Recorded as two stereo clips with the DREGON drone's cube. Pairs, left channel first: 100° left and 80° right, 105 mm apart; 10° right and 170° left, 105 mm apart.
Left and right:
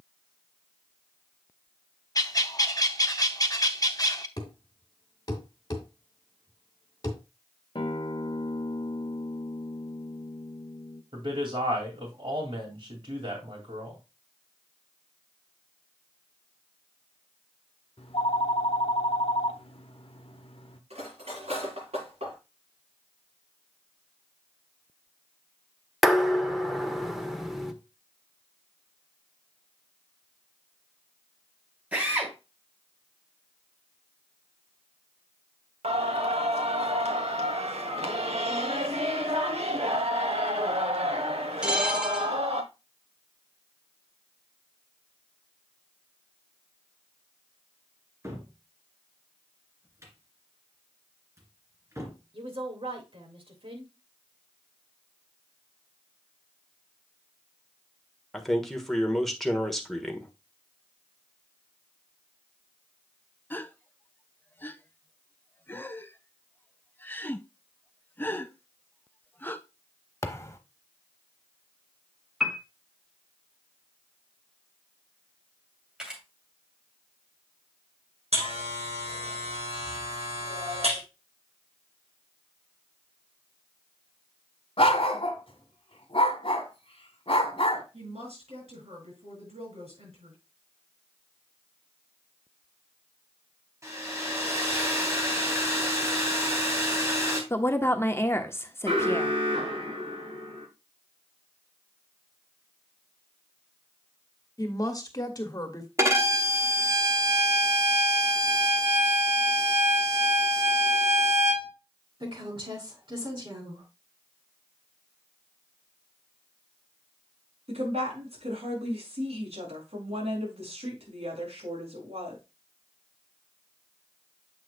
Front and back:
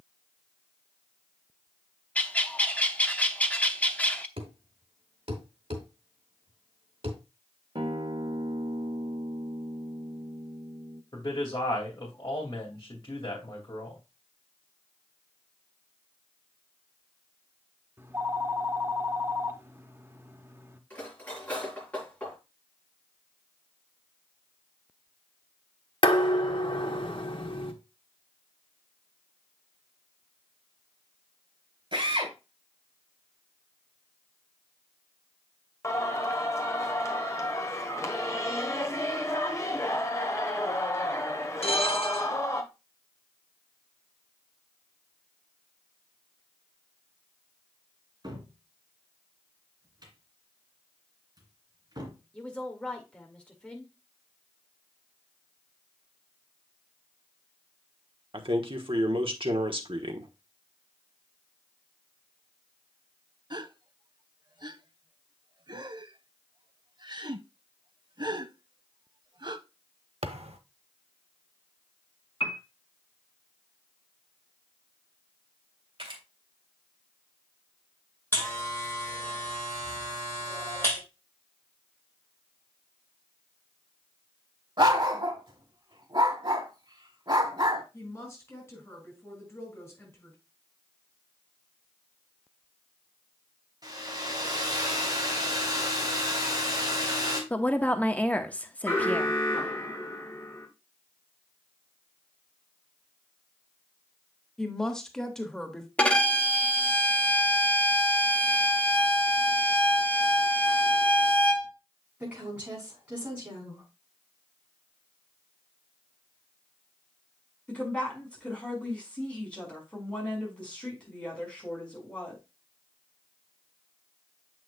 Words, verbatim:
Forbid as I, of all men, should do that, my girl. You was all right there, Mister Finn. I thank you for your most generous greeting. He must get to her before the Drilgos entered. But what about my heirs? Said Pierre. He must get to her before... The Countess de Santiago. The combatants could hardly see each other from one end of the street to the other, short as it was.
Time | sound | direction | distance
2.1 | a bird | 60° left | 0.6 m
4.4 | a thud | 155° left | 1.9 m
7.8 | a guitar | 135° left | 0.9 m
11.1 | a man speaking | 60° right | 2.5 m
18.0 | a phone ringing | 105° left | 0.9 m
20.9 | cutlery clinking | 90° right | 5.5 m
26.0 | dishes clattering | 10° left | 1.1 m
31.9 | a drill | 155° right | 3.5 m
35.8 | singing | 75° right | 1.4 m
41.6 | a bell | straight ahead | 1.7 m
48.2 | a cupboard door | 140° right | 2 m
52.3 | a woman speaking | 90° right | 2 m
58.3 | a man speaking | 170° right | 1.4 m
63.5 | a gasp | 165° left | 0.5 m
70.2 | a thud | 160° left | 0.9 m
72.4 | a piano | 10° left | 1.3 m
76.0 | a camera shutter | 165° right | 3 m
78.3 | a buzzer | 80° right | 6 m
84.8 | a dog barking | 130° left | 1.2 m
87.9 | a woman speaking | 75° right | 6 m
93.8 | a hair dryer | 140° right | 3 m
97.5 | a woman speaking | 55° left | 1.0 m
98.9 | an alarm | 75° right | 2.5 m
104.6 | a woman speaking | 70° left | 1.5 m
106.0 | a violin | 80° right | 1.1 m
112.2 | a woman speaking | 115° right | 6.5 m
117.7 | a woman speaking | 90° right | 5 m